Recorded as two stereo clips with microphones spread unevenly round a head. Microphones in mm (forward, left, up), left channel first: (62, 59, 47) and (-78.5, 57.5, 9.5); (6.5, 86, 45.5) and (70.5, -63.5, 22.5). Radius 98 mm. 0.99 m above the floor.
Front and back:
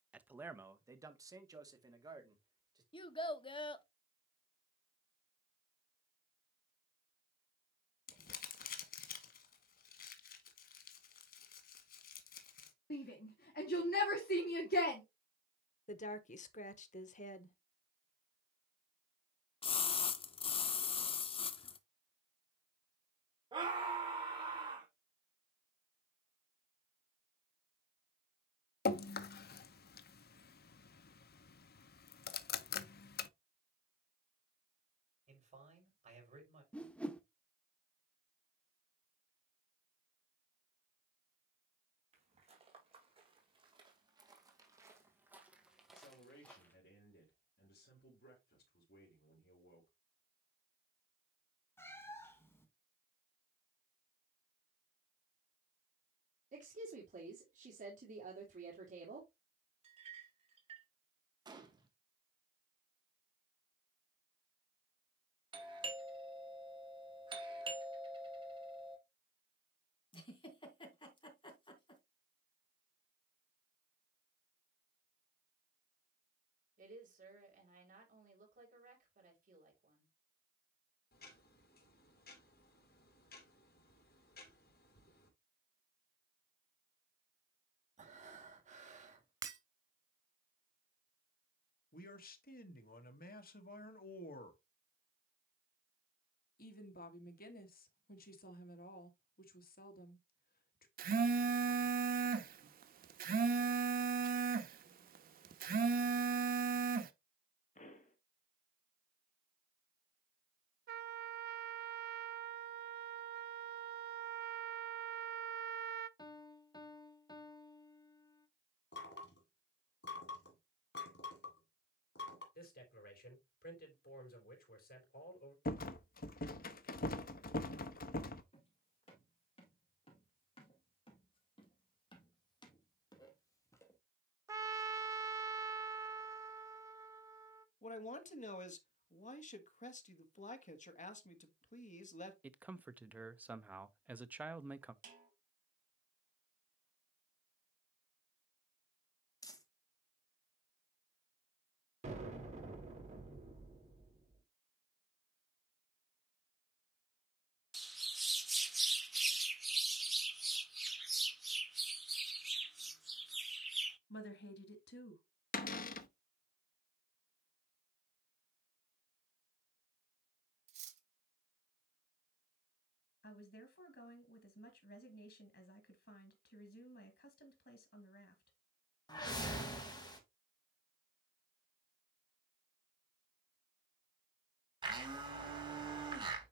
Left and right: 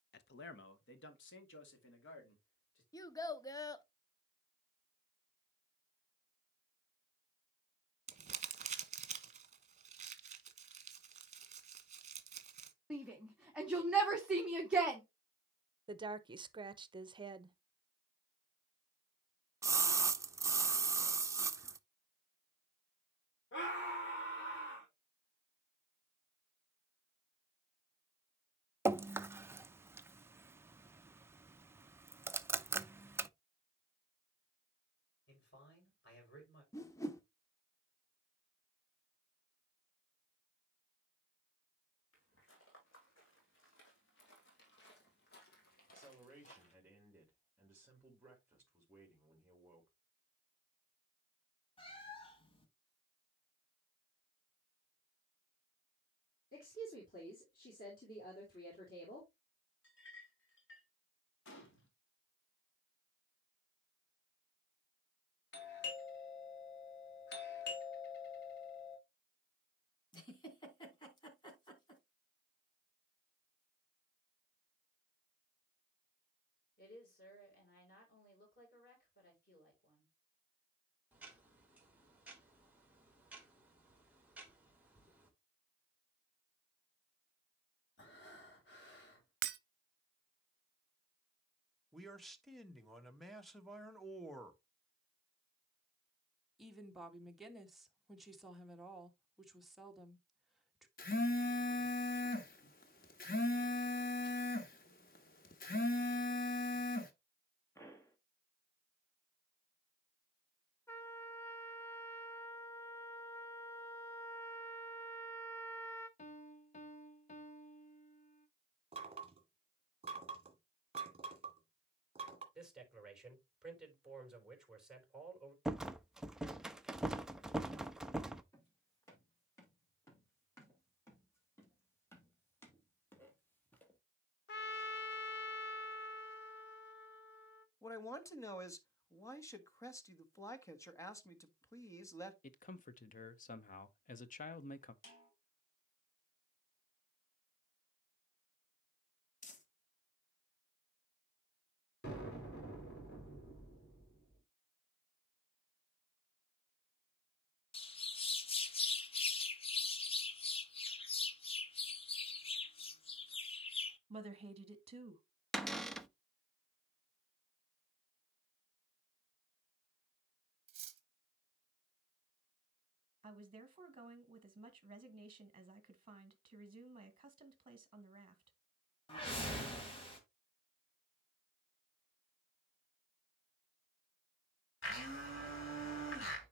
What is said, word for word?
At Palermo, they dumped Saint Joseph in a garden. To you go, girl! Leaving, and you'll never see me again! The darky scratched his head. In fine, I have written my... Acceleration had ended, and a simple breakfast was waiting when he awoke. Excuse me, please, she said to the other three at her table. It is, sir, and I not only look like a wreck, but I feel like one. We are standing on a massive iron ore. Even Bobby McGinnis, when she saw him at all, which was seldom. This declaration, printed forms of which were sent all over... What I want to know is, why should Cresty the flycatcher ask me to please let... It comforted her, somehow, as a child may come... Mother hated it too. I was therefore going with as much resignation as I could find to resume my accustomed place on the raft.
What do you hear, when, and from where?
0.1 s a man speaking: 110° left, 0.8 m; by 2.8 s 120° left, 3 m
2.9 s a child speaking: 45° left, 0.8 m
8.1 s crumpling: 35° right, 1.2 m
12.9 s a shout: 15° left, 1.7 m
15.9 s a woman speaking: 30° right, 0.8 m
19.6 s a splash: 40° right, 0.7 m
23.5 s a scream: 130° left, 3 m
28.9 s dripping: 5° left, 0.6 m
35.3 s a man speaking: 150° left, 5.5 m
36.7 s a whoosh: 60° left, 0.7 m
42.1 s footsteps: 135° left, 5 m; by 46.8 s 70° left, 2.5 m
45.9 s a man speaking: 15° left, 3 m
51.8 s a cat meowing: 65° left, 1.6 m
56.5 s a woman speaking: 160° left, 2.5 m
59.8 s a clink: 140° left, 4.5 m
61.5 s a gunshot: 125° left, 2 m
65.5 s a doorbell: 135° left, 2.5 m
70.1 s a giggle: 50° left, 3 m
76.8 s a woman speaking: 160° left, 5.5 m
81.1 s ticking: 15° left, 2.5 m
88.0 s breathing: 150° left, 3 m
89.4 s breaking glass: 100° right, 0.7 m
91.9 s a man speaking: 20° left, 1.4 m
96.6 s a woman speaking: 20° left, 1.8 m
101.0 s a phone buzzing: 155° left, 1.0 m
107.8 s a pop: 40° left, 1.7 m
110.9 s a trumpet: 170° right, 0.6 m
116.2 s a piano: 70° left, 0.9 m
118.9 s knocking: 10° right, 2 m
122.5 s a man speaking: 20° left, 3.5 m
125.7 s a rattle: 20° left, 0.7 m
128.5 s footsteps: 40° left, 4.5 m; by 134.0 s 45° left, 1.2 m
134.5 s a trumpet: 125° left, 0.8 m
137.8 s a man speaking: 40° left, 1.4 m
142.4 s a man speaking: 130° left, 0.7 m
145.0 s a snare drum: 155° left, 3.5 m
149.4 s crumpling: 70° left, 1.7 m
152.0 s an explosion: 150° left, 5.5 m
157.7 s a bird: 130° left, 0.8 m
164.1 s a woman speaking: 15° right, 1.6 m
165.5 s a cupboard door: 25° left, 0.8 m
170.7 s cutlery clinking: 125° right, 0.7 m
173.2 s a woman speaking: 15° right, 1.6 m
179.1 s a whoosh: 60° left, 2.5 m
184.8 s a blender: 125° left, 3.5 m